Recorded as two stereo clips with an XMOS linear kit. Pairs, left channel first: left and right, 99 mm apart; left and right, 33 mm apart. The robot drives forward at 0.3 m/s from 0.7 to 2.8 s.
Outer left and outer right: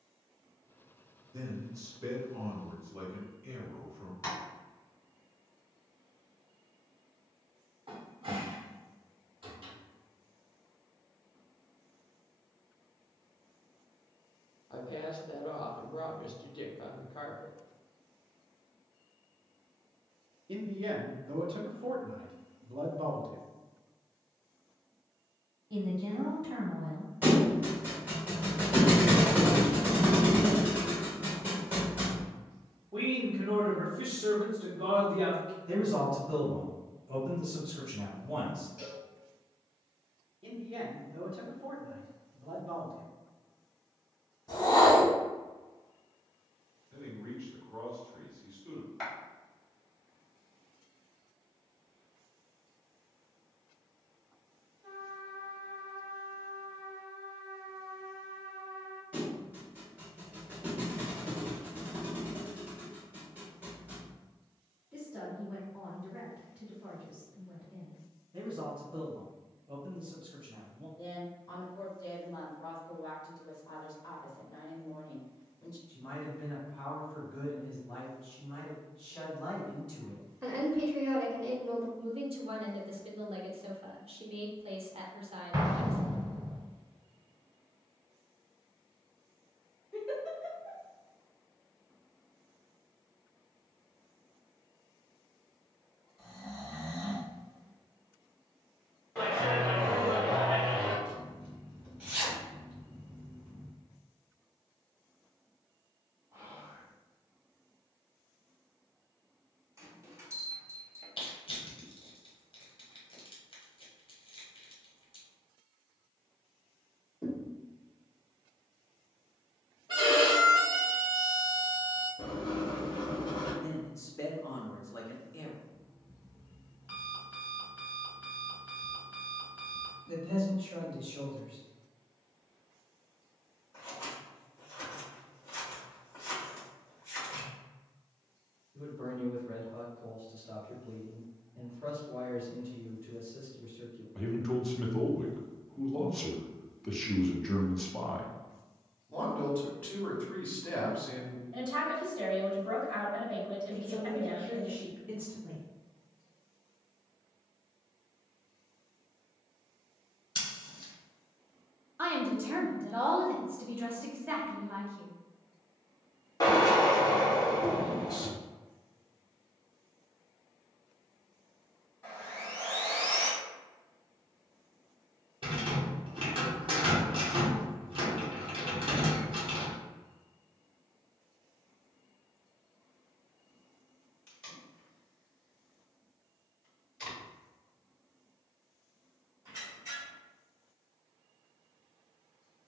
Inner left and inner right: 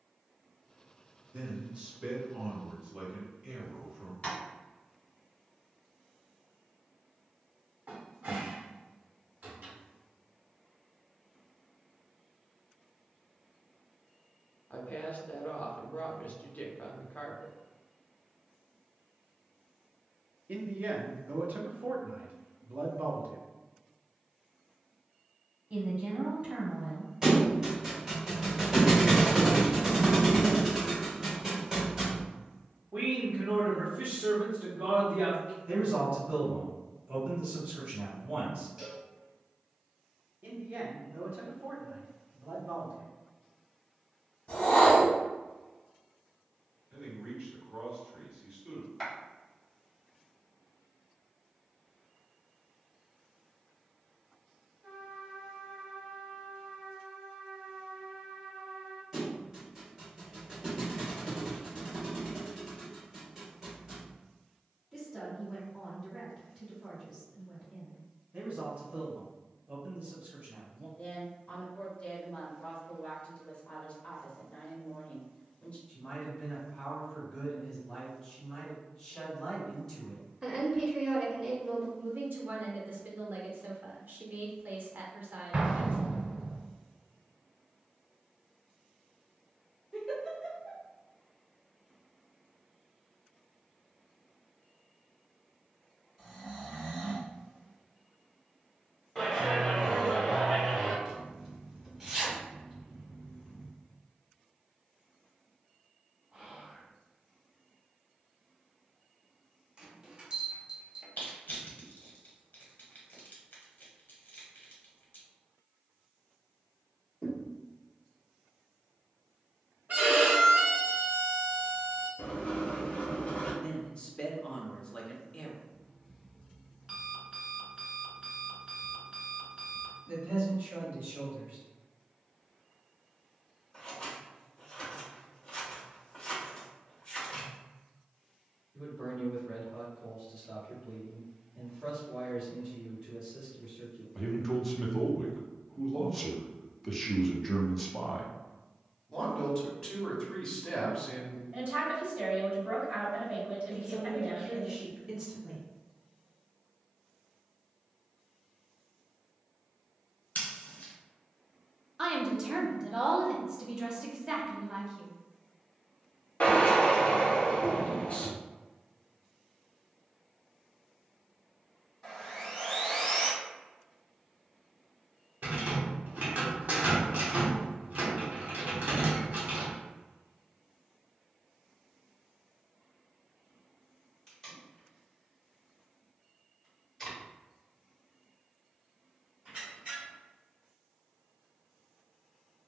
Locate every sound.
1.3 s a man speaking: 40° right (ahead or behind), 0.8 m; by 4.1 s 25° right (ahead or behind), 1.2 m
4.2 s tapping: 30° left (ahead or behind), 1.5 m
7.9 s a cupboard door: 60° right (ahead or behind), 0.7 m
14.7 s a woman speaking: 55° left (ahead or behind), 0.5 m
20.5 s a man speaking: 60° right (ahead or behind), 0.5 m
25.7 s a woman speaking: 45° right (ahead or behind), 0.9 m
27.2 s a thud: 20° right (ahead or behind), 1.4 m
32.9 s a man speaking: 60° right (ahead or behind), 0.5 m
35.7 s a man speaking: 55° right (ahead or behind), 1.5 m
38.8 s a cowbell: 15° right (ahead or behind), 1.1 m
40.4 s a man speaking: 65° right (ahead or behind), 1.0 m
44.5 s a whoosh: 40° left (ahead or behind), 1.1 m
46.9 s a man speaking: 30° right (ahead or behind), 1.2 m
49.0 s a clap: centre (ahead or behind), 1.2 m
54.8 s a trumpet: 40° right (ahead or behind), 1.7 m
59.1 s a thud: 15° right (ahead or behind), 1.3 m
64.9 s a woman speaking: 10° right (ahead or behind), 1.2 m
68.3 s a man speaking: 55° right (ahead or behind), 0.9 m
71.0 s a woman speaking: 35° left (ahead or behind), 0.9 m
75.9 s a man speaking: 10° left (ahead or behind), 1.5 m
80.4 s a woman speaking: 25° right (ahead or behind), 0.6 m
82.0 s a woman speaking: 80° right, 0.6 m
85.5 s an explosion: 40° right (ahead or behind), 0.8 m
89.9 s a giggle: centre (ahead or behind), 1.0 m
96.2 s snoring: 5° right (ahead or behind), 1.2 m
99.2 s a clap: 10° left (ahead or behind), 1.3 m
101.0 s a zipper: 15° right (ahead or behind), 1.2 m
106.3 s whispering: 25° right (ahead or behind), 0.7 m
109.8 s a bell: 30° right (ahead or behind), 0.7 m
111.2 s crushing: 65° left (ahead or behind), 0.8 m
117.2 s a thud: centre (ahead or behind), 1.4 m
119.9 s a violin: 55° right (ahead or behind), 0.9 m
122.2 s writing: 45° left (ahead or behind), 0.7 m
123.6 s a man speaking: 30° left (ahead or behind), 0.6 m
125.6 s an alarm clock: 15° right (ahead or behind), 1.7 m
130.1 s a man speaking: 60° right (ahead or behind), 1.0 m
133.7 s scissors: 25° left (ahead or behind), 1.1 m
138.7 s a man speaking: 25° right (ahead or behind), 1.2 m
144.2 s a man speaking: 5° left (ahead or behind), 0.6 m
149.1 s a man speaking: 15° left (ahead or behind), 1.1 m
151.5 s a woman speaking: 50° right (ahead or behind), 1.4 m
153.7 s a woman speaking: 20° right (ahead or behind), 0.6 m
160.3 s scissors: 50° left (ahead or behind), 1.1 m
162.0 s a woman speaking: 20° right (ahead or behind), 0.6 m
166.4 s a drill: 40° left (ahead or behind), 0.7 m
172.0 s sawing: 20° left (ahead or behind), 0.9 m
175.4 s a rattle: 65° right (ahead or behind), 0.6 m
184.3 s tape being pulled: 10° left (ahead or behind), 1.3 m
189.4 s a squeak: 35° right (ahead or behind), 1.5 m